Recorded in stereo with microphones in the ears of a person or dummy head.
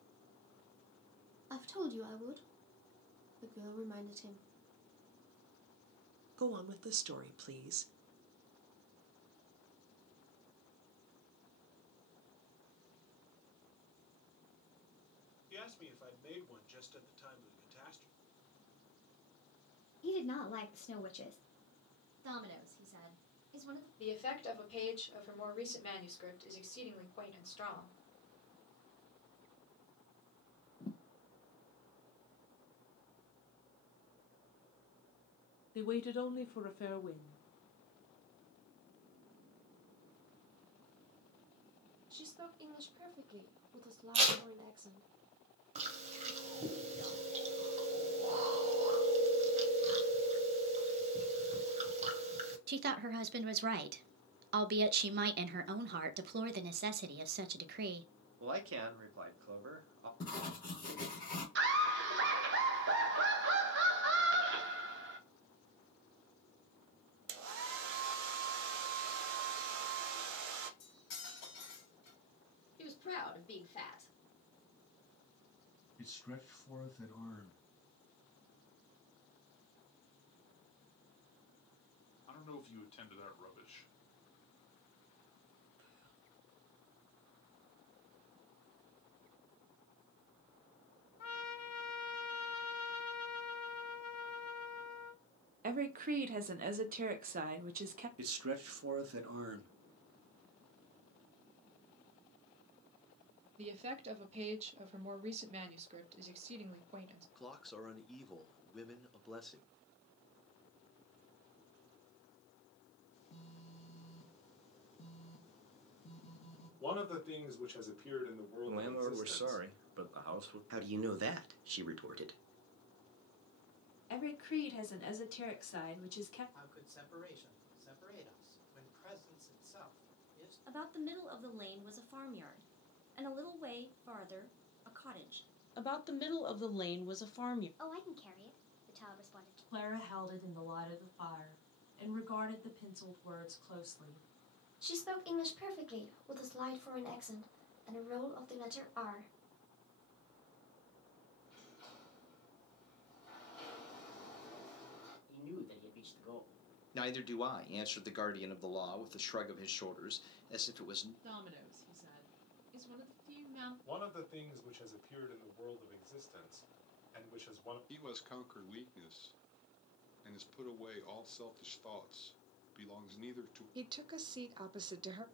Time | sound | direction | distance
1.5 | a woman speaking | 15° right (ahead or behind) | 0.5 m
6.4 | a woman speaking | 65° right (ahead or behind) | 0.5 m
15.5 | a man speaking | 5° left (ahead or behind) | 1.7 m
20.0 | a woman speaking | 35° left (ahead or behind) | 0.8 m
22.2 | a woman speaking | 80° right | 0.8 m
24.0 | a woman speaking | 30° left (ahead or behind) | 2.0 m
30.8 | a thud | 20° left (ahead or behind) | 0.9 m
35.8 | a woman speaking | 50° left (ahead or behind) | 0.6 m
42.1 | a woman speaking | 25° right (ahead or behind) | 0.9 m
44.1 | tape being pulled | 30° right (ahead or behind) | 0.6 m
45.8 | chewing | 35° right (ahead or behind) | 1.2 m
52.7 | a woman speaking | 55° right (ahead or behind) | 0.6 m
58.4 | a man speaking | 75° right (ahead or behind) | 1.0 m
60.2 | writing | 20° left (ahead or behind) | 1.4 m
61.5 | laughter | 55° right (ahead or behind) | 0.8 m
67.3 | a hair dryer | 70° right (ahead or behind) | 0.6 m
70.8 | cutlery clinking | 70° left (ahead or behind) | 2.5 m
72.8 | a woman speaking | 30° left (ahead or behind) | 1.3 m
76.0 | a man speaking | 15° left (ahead or behind) | 2.5 m
82.3 | a man speaking | 35° left (ahead or behind) | 1.1 m
85.8 | whispering | 75° right (ahead or behind) | 1.2 m
91.2 | a trumpet | 40° left (ahead or behind) | 1.8 m
95.6 | a woman speaking | 45° right (ahead or behind) | 0.7 m
98.2 | a man speaking | 85° right | 1.0 m
103.6 | a woman speaking | 35° right (ahead or behind) | 0.8 m
107.3 | a man speaking | centre (ahead or behind) | 0.7 m
113.1 | a phone buzzing | 30° left (ahead or behind) | 0.7 m
116.8 | a man speaking | 5° left (ahead or behind) | 1.6 m
118.7 | a man speaking | 70° right (ahead or behind) | 0.6 m
120.7 | a man speaking | 75° right (ahead or behind) | 0.7 m
124.1 | a woman speaking | 75° left (ahead or behind) | 1.7 m
126.5 | a man speaking | 15° left (ahead or behind) | 2 m
130.7 | a woman speaking | 10° right (ahead or behind) | 0.6 m
135.8 | a woman speaking | 25° left (ahead or behind) | 0.7 m
137.8 | a woman speaking | 5° left (ahead or behind) | 1.0 m
139.7 | a woman speaking | 75° left (ahead or behind) | 2.5 m
144.8 | a woman speaking | 5° right (ahead or behind) | 1.7 m
151.4 | a sliding door | 5° left (ahead or behind) | 1.7 m
155.3 | a man speaking | 30° left (ahead or behind) | 2 m
156.9 | a man speaking | 25° left (ahead or behind) | 0.9 m
161.2 | a woman speaking | 45° right (ahead or behind) | 0.5 m
163.8 | a man speaking | 15° left (ahead or behind) | 2.5 m
167.9 | a man speaking | 5° left (ahead or behind) | 0.8 m
173.8 | a woman speaking | 25° right (ahead or behind) | 0.5 m